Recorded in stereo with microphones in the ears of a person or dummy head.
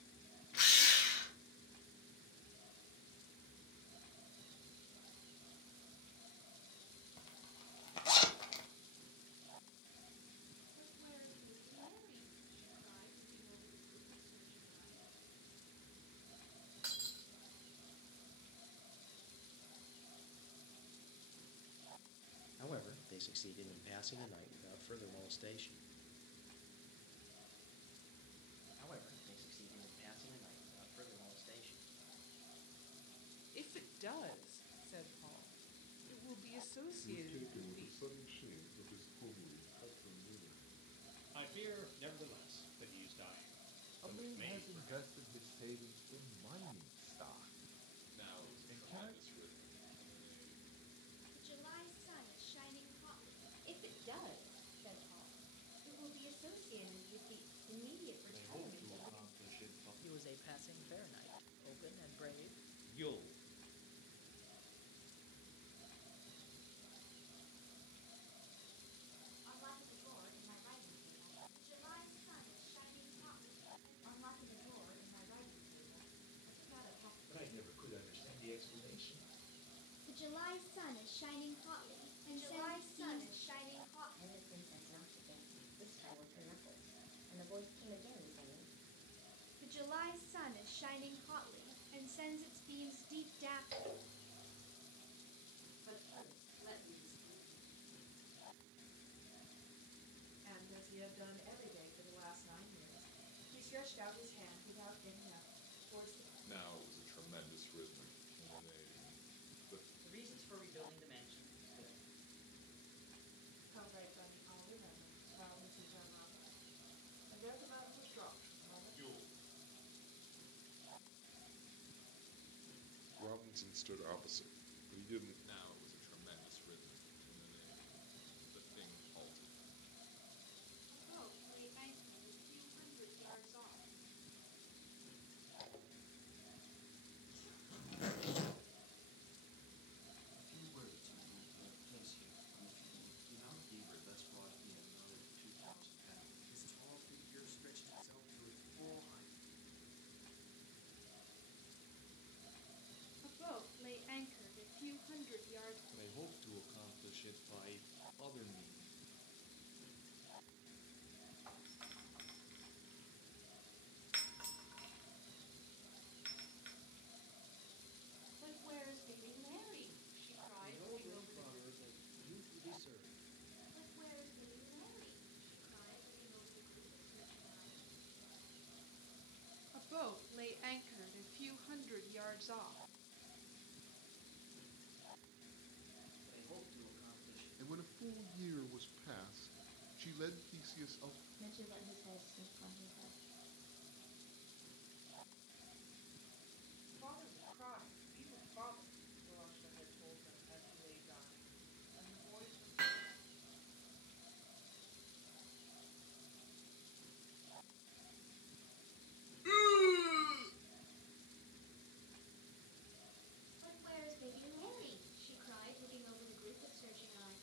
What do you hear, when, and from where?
0.5 s a drill: 45° left (ahead or behind), 1.4 m
7.2 s a zipper: 25° left (ahead or behind), 0.9 m
10.8 s a woman speaking: 80° right, 2.5 m
16.8 s breaking glass: 15° right (ahead or behind), 1.4 m
22.6 s a man speaking: 30° left (ahead or behind), 0.7 m
28.8 s a man speaking: centre (ahead or behind), 1.2 m
33.5 s a woman speaking: 45° left (ahead or behind), 0.7 m
37.0 s a man speaking: 40° left (ahead or behind), 0.8 m
41.3 s a man speaking: 25° right (ahead or behind), 1.4 m
44.0 s a man speaking: 30° right (ahead or behind), 0.7 m
48.1 s a man speaking: 55° right (ahead or behind), 2 m
51.3 s a woman speaking: 35° left (ahead or behind), 1.3 m
53.6 s a woman speaking: 20° right (ahead or behind), 1.5 m
58.3 s a man speaking: 15° right (ahead or behind), 1.2 m
60.0 s a man speaking: 65° left (ahead or behind), 0.5 m
62.9 s a man speaking: 45° left (ahead or behind), 0.7 m
69.5 s a woman speaking: 75° right (ahead or behind), 2 m
71.5 s a woman speaking: 85° right, 3 m
74.0 s a woman speaking: 85° left, 1.5 m
77.3 s a man speaking: 25° left (ahead or behind), 1.7 m
80.1 s a woman speaking: 30° left (ahead or behind), 0.7 m
82.3 s a woman speaking: 15° left (ahead or behind), 1.8 m
84.2 s a woman speaking: 20° right (ahead or behind), 2.5 m
89.6 s a woman speaking: 50° right (ahead or behind), 0.8 m
93.7 s a zipper: 45° right (ahead or behind), 2 m
95.8 s a woman speaking: 85° right, 3 m
100.4 s a woman speaking: 40° right (ahead or behind), 1.5 m
106.5 s a man speaking: 20° left (ahead or behind), 1.1 m
110.0 s a man speaking: centre (ahead or behind), 2.5 m
113.7 s a woman speaking: 80° right, 2 m
118.8 s a man speaking: 5° right (ahead or behind), 2 m
123.2 s a man speaking: 45° right (ahead or behind), 0.5 m
125.4 s a man speaking: 70° left (ahead or behind), 0.9 m
130.9 s a woman speaking: 85° left, 1.9 m
135.6 s a zipper: 35° left (ahead or behind), 0.9 m
140.3 s a man speaking: 80° left, 2 m
143.3 s a man speaking: 90° right, 2 m
146.5 s a man speaking: 75° left (ahead or behind), 1.1 m
153.2 s a woman speaking: 10° left (ahead or behind), 0.8 m
155.9 s a man speaking: 30° left (ahead or behind), 0.7 m
161.5 s a doorbell: 10° right (ahead or behind), 0.6 m
168.4 s a woman speaking: 15° right (ahead or behind), 2.5 m
170.6 s a man speaking: 35° right (ahead or behind), 1.0 m
173.7 s a woman speaking: 75° right (ahead or behind), 2 m
179.7 s a woman speaking: 60° right (ahead or behind), 0.8 m
186.3 s a man speaking: 55° right (ahead or behind), 2 m
187.6 s a man speaking: 70° right (ahead or behind), 0.6 m
191.4 s a woman speaking: 25° right (ahead or behind), 1.9 m
197.0 s a woman speaking: 5° right (ahead or behind), 2 m
202.8 s hammering: 55° right (ahead or behind), 1.3 m
209.4 s a scream: 60° left (ahead or behind), 0.6 m
213.6 s a woman speaking: 85° right, 3 m